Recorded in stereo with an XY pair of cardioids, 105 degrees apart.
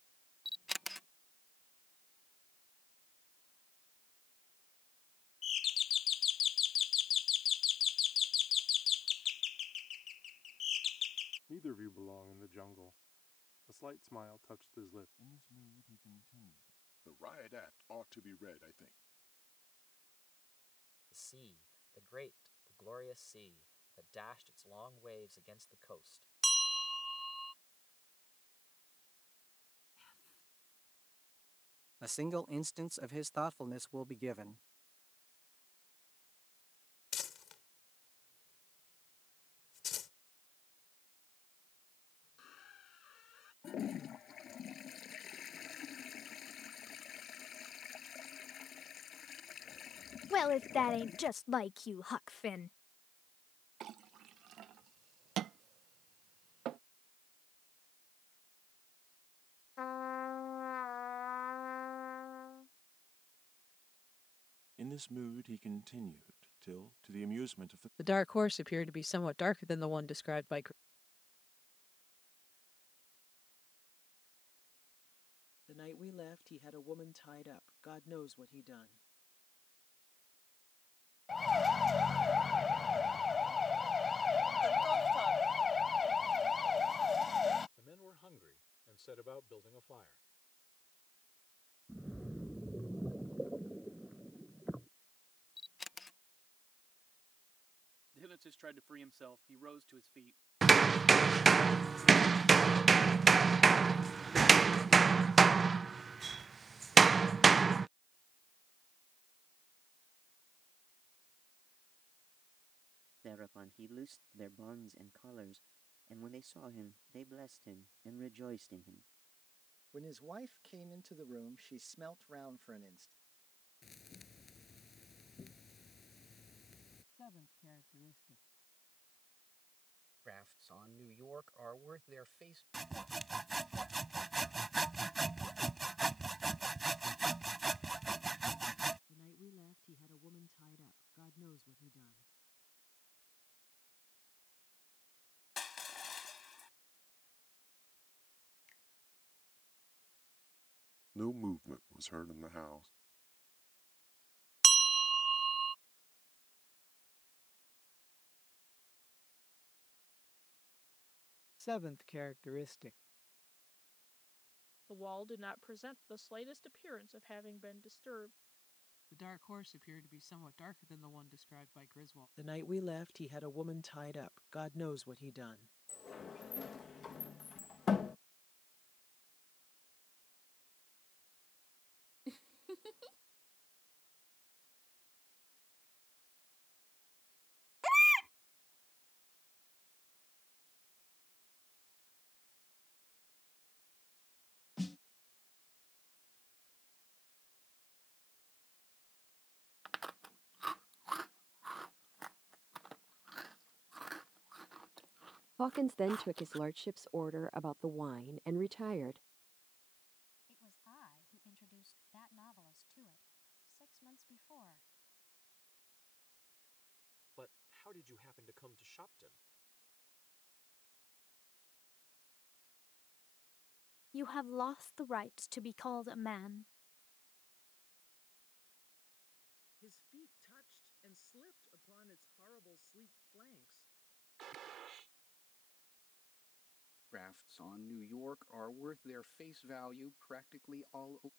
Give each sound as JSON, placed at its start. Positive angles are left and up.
{"t": 0.5, "sound": "a camera shutter", "azimuth_deg": 5}
{"t": 5.4, "sound": "a doorbell", "azimuth_deg": 60}
{"t": 11.5, "sound": "a man speaking", "azimuth_deg": 40}
{"t": 15.2, "sound": "a man speaking", "azimuth_deg": 65}
{"t": 17.1, "sound": "a man speaking", "azimuth_deg": 50}
{"t": 21.1, "sound": "a man speaking", "azimuth_deg": 20}
{"t": 26.4, "sound": "a bell", "azimuth_deg": 0}
{"t": 30.0, "sound": "whispering", "azimuth_deg": 45}
{"t": 32.0, "sound": "a man speaking", "azimuth_deg": -15}
{"t": 37.1, "sound": "crumpling", "azimuth_deg": 60}
{"t": 42.2, "sound": "a squeak", "azimuth_deg": 65}
{"t": 43.6, "sound": "a toilet flushing", "azimuth_deg": 60}
{"t": 50.3, "sound": "a woman speaking", "azimuth_deg": 55}
{"t": 53.8, "sound": "a clink", "azimuth_deg": -70}
{"t": 59.8, "sound": "a trumpet", "azimuth_deg": 60}
{"t": 64.8, "sound": "a man speaking", "azimuth_deg": -35}
{"t": 68.0, "sound": "a woman speaking", "azimuth_deg": 25}
{"t": 75.7, "sound": "a woman speaking", "azimuth_deg": 65}
{"t": 81.3, "sound": "a siren", "azimuth_deg": 35}
{"t": 87.8, "sound": "a man speaking", "azimuth_deg": 40}
{"t": 91.9, "sound": "a splash", "azimuth_deg": -5}
{"t": 95.6, "sound": "a camera shutter", "azimuth_deg": 25}
{"t": 98.1, "sound": "a man speaking", "azimuth_deg": -35}
{"t": 100.6, "sound": "hammering", "azimuth_deg": -30}
{"t": 113.2, "sound": "a man speaking", "azimuth_deg": -50}
{"t": 119.9, "sound": "a man speaking", "azimuth_deg": -30}
{"t": 123.8, "sound": "a thud", "azimuth_deg": 35}
{"t": 127.1, "sound": "a man speaking", "azimuth_deg": 45}
{"t": 130.2, "sound": "a man speaking", "azimuth_deg": -30}
{"t": 132.7, "sound": "sawing", "azimuth_deg": -20}
{"t": 139.1, "sound": "a woman speaking", "azimuth_deg": 60}
{"t": 145.6, "sound": "crushing", "azimuth_deg": 40}
{"t": 148.7, "sound": "a finger snap", "azimuth_deg": 55}
{"t": 151.2, "sound": "a man speaking", "azimuth_deg": -10}
{"t": 154.6, "sound": "a bell", "azimuth_deg": -35}
{"t": 161.6, "sound": "a man speaking", "azimuth_deg": 20}
{"t": 164.9, "sound": "a woman speaking", "azimuth_deg": 10}
{"t": 169.1, "sound": "a woman speaking", "azimuth_deg": 45}
{"t": 172.4, "sound": "a woman speaking", "azimuth_deg": 25}
{"t": 175.9, "sound": "a sliding door", "azimuth_deg": 40}
{"t": 182.3, "sound": "a giggle", "azimuth_deg": -5}
{"t": 187.8, "sound": "a baby crying", "azimuth_deg": 0}
{"t": 194.8, "sound": "a snare drum", "azimuth_deg": 15}
{"t": 199.8, "sound": "chewing", "azimuth_deg": -15}
{"t": 205.6, "sound": "a woman speaking", "azimuth_deg": -30}
{"t": 210.5, "sound": "a woman speaking", "azimuth_deg": 60}
{"t": 217.4, "sound": "a man speaking", "azimuth_deg": 0}
{"t": 224.1, "sound": "a woman speaking", "azimuth_deg": 55}
{"t": 229.8, "sound": "a woman speaking", "azimuth_deg": 65}
{"t": 234.4, "sound": "a gunshot", "azimuth_deg": -60}
{"t": 237.1, "sound": "a man speaking", "azimuth_deg": 40}